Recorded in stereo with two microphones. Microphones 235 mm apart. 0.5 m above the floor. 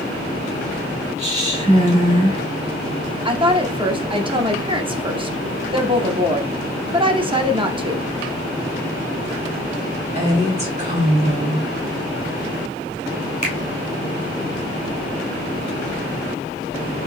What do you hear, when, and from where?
1.2 s a woman speaking: 30° right (ahead or behind), 3 m
3.2 s a woman speaking: 20° right (ahead or behind), 0.7 m
10.2 s a woman speaking: 30° right (ahead or behind), 3 m
13.4 s a finger snap: 30° left (ahead or behind), 1.6 m